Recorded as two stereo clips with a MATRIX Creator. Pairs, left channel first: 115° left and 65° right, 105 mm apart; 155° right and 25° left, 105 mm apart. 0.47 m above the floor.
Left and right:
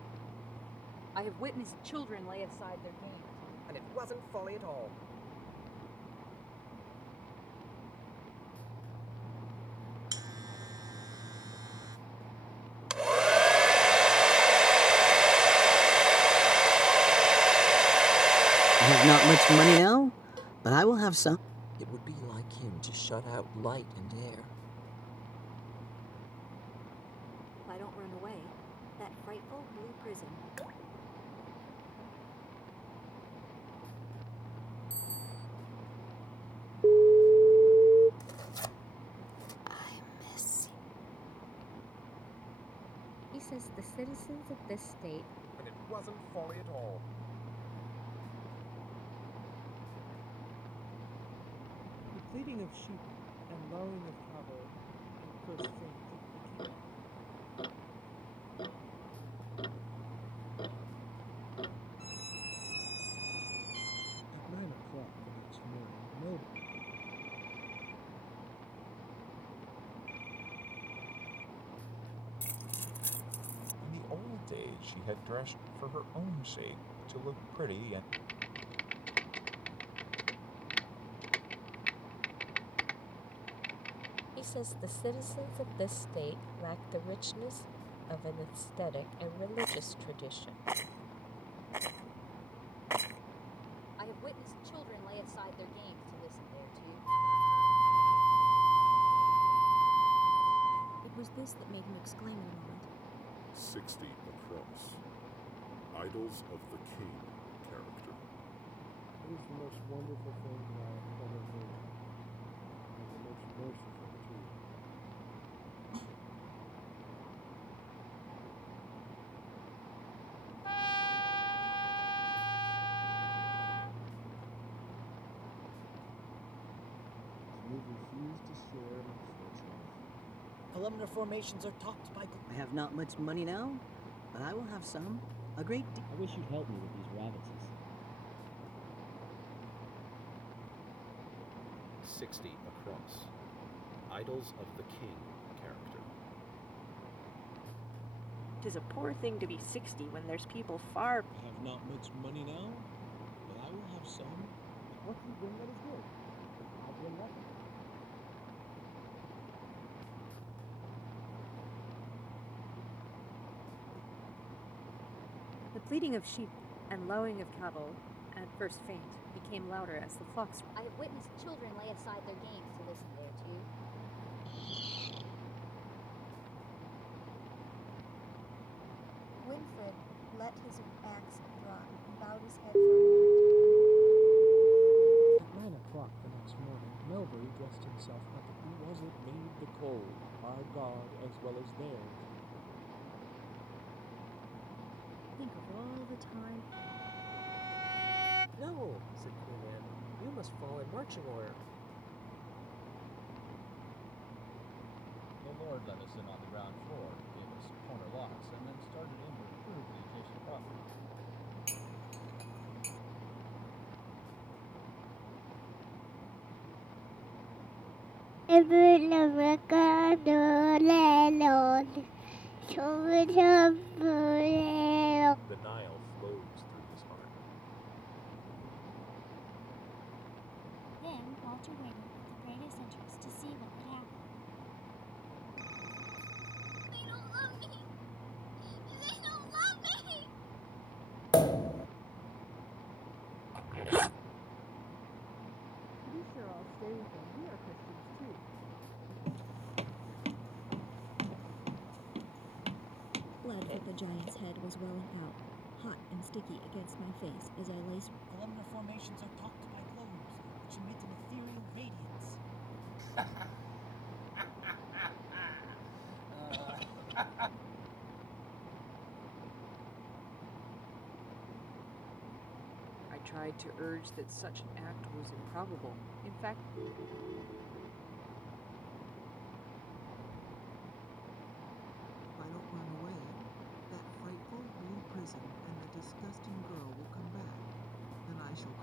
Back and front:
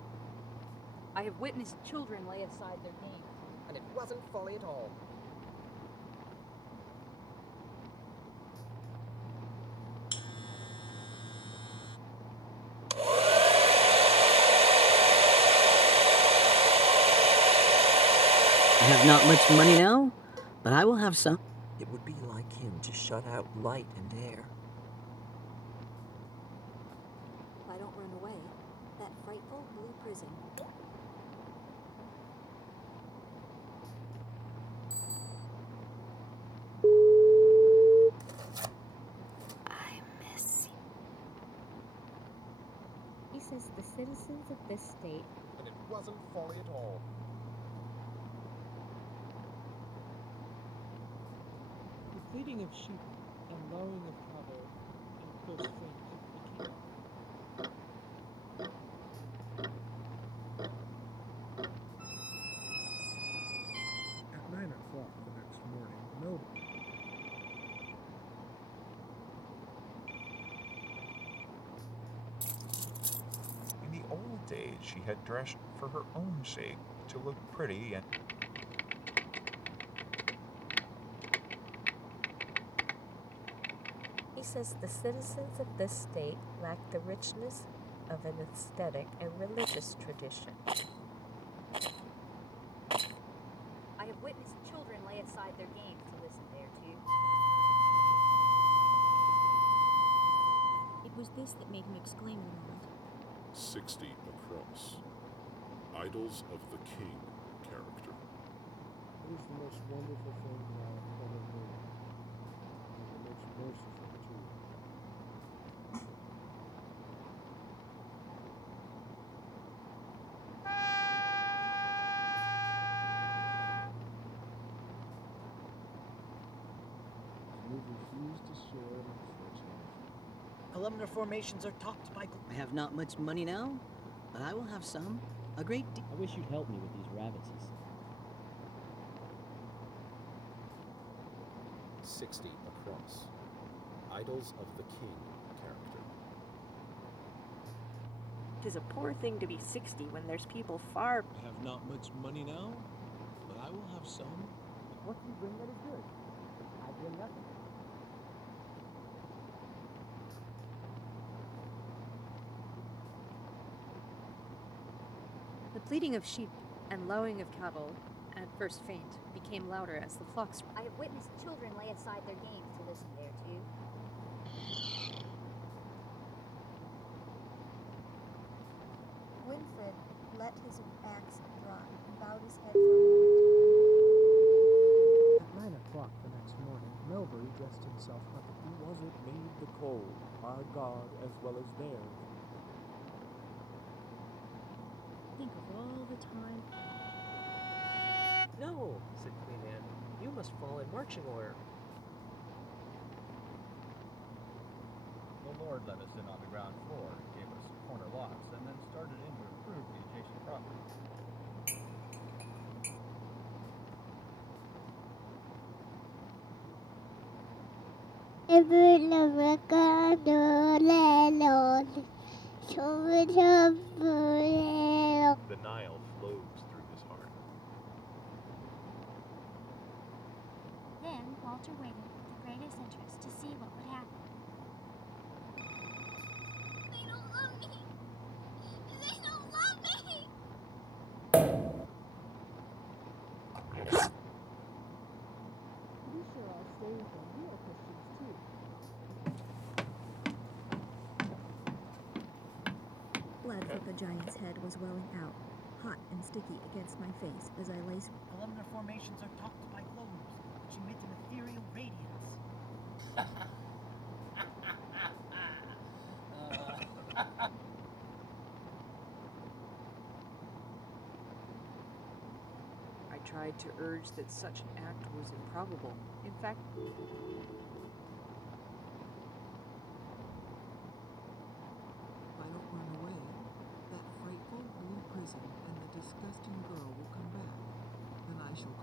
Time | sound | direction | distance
1.1 | a woman speaking | 40° right | ?
3.7 | a man speaking | 10° right | ?
10.1 | a buzzer | 120° right | ?
12.9 | a hair dryer | 15° left | ?
18.8 | a man speaking | 140° left | ?
20.4 | a cowbell | 30° right | ?
21.8 | a woman speaking | 80° left | ?
27.7 | a woman speaking | 175° right | ?
30.6 | dripping | 155° right | ?
34.9 | a bicycle bell | 35° left | ?
36.8 | an alarm | 25° right | ?
38.2 | tearing paper | 65° left | ?
39.7 | whispering | 90° left | ?
43.3 | a woman speaking | 165° right | ?
45.6 | a man speaking | 45° left | ?
52.1 | a woman speaking | straight ahead | ?
55.6 | ticking | 75° left | ?
62.0 | a squeak | 100° left | ?
64.3 | a man speaking | 135° left | ?
66.5 | a phone ringing | 40° left | ?
72.4 | keys jangling | 45° left | ?
73.8 | a man speaking | 65° right | ?
78.1 | typing on a keyboard | 165° left | ?
84.4 | a woman speaking | 80° left | ?
89.6 | a rattle | 5° right | ?
94.0 | a woman speaking | 85° left | ?
97.1 | a flute | 35° left | ?
101.0 | a woman speaking | 165° left | ?
103.5 | a man speaking | 115° left | ?
109.2 | a man speaking | 175° right | ?
115.9 | a snare drum | 95° right | ?
120.6 | a trumpet | 145° left | ?
127.5 | a man speaking | 10° right | ?
130.7 | a man speaking | 75° right | ?
132.5 | a man speaking | 70° right | ?
136.1 | a man speaking | 70° right | ?
142.0 | a man speaking | 5° left | ?
148.6 | a woman speaking | 165° left | ?
151.3 | a man speaking | 65° right | ?
155.1 | a man speaking | 130° left | ?
165.7 | a woman speaking | 105° left | ?
170.8 | a woman speaking | 150° left | ?
174.4 | a squeak | 120° left | ?
179.4 | a woman speaking | 155° left | ?
182.8 | an alarm | 10° left | ?
185.4 | a man speaking | 35° right | ?
188.6 | a man speaking | 85° right | ?
195.4 | a woman speaking | 115° right | ?
196.7 | a violin | 115° right | ?
198.6 | a man speaking | 80° right | ?
205.4 | a man speaking | 90° left | ?
211.7 | cutlery clinking | 50° right | ?
218.5 | singing | 140° right | ?
225.4 | a man speaking | 130° left | ?
231.0 | a woman speaking | 120° left | ?
235.6 | a phone ringing | 120° right | ?
236.9 | crying | 115° right | ?
241.3 | a pop | 90° left | ?
243.6 | a zipper | 10° right | ?
246.1 | a woman speaking | straight ahead | ?
249.3 | footsteps | 65° right | ?
253.4 | a woman speaking | 135° left | ?
258.3 | a man speaking | 80° right | ?
263.0 | laughter | 20° right | ?
266.5 | a cough | 40° right | ?
273.1 | a woman speaking | 20° right | ?
276.8 | a ringtone | 115° right | ?
282.4 | a woman speaking | 160° left | ?